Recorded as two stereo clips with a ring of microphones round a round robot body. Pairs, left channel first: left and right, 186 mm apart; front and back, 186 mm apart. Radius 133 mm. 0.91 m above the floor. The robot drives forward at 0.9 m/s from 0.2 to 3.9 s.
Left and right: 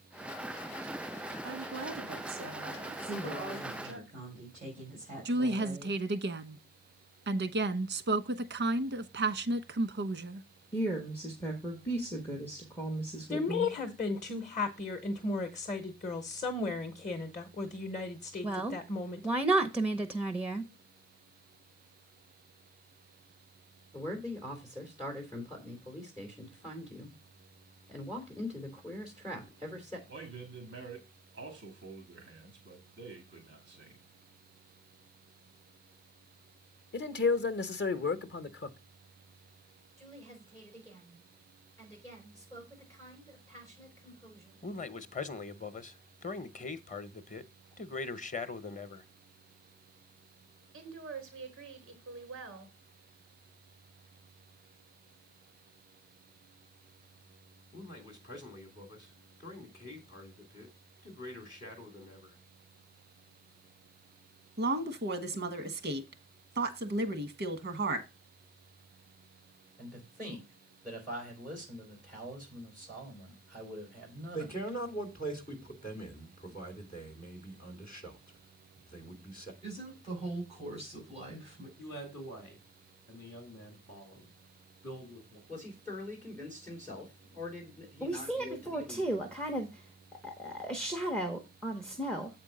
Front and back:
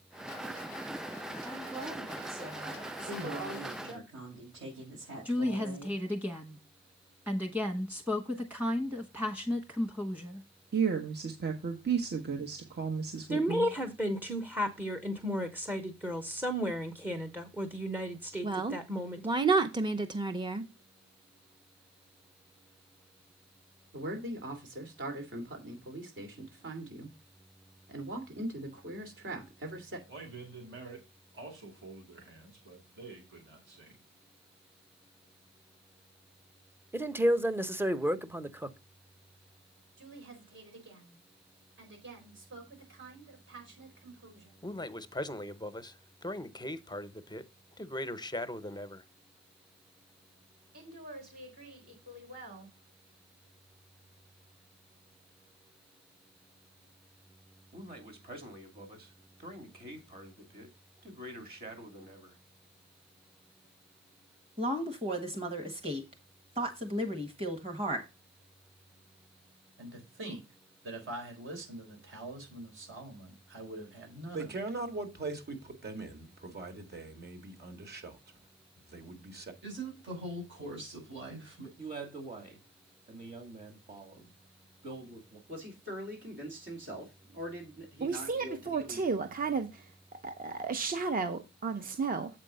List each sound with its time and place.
1.4 s a woman speaking: 85° right, 1.6 m; by 4.0 s 145° right, 2.5 m
3.0 s a woman speaking: straight behind, 3.5 m
5.2 s a woman speaking: 100° right, 0.9 m
10.7 s a woman speaking: 170° left, 1.1 m
13.3 s a woman speaking: 105° left, 1.0 m
18.4 s a woman speaking: 165° right, 0.6 m
23.9 s a man speaking: 165° left, 3 m
30.1 s a man speaking: 135° right, 2 m
36.9 s a man speaking: 100° left, 0.9 m
40.0 s a woman speaking: 170° left, 4.5 m
44.6 s a man speaking: 60° left, 0.8 m
50.7 s a woman speaking: 125° right, 3 m
57.7 s a man speaking: 145° left, 3 m
64.6 s a woman speaking: 120° right, 1.4 m
69.8 s a man speaking: straight behind, 3.5 m
74.3 s a man speaking: 150° left, 2 m
79.6 s a woman speaking: 165° left, 5.5 m
81.8 s a man speaking: 140° left, 2 m
85.5 s a man speaking: 175° left, 3 m
88.0 s a woman speaking: 175° left, 0.7 m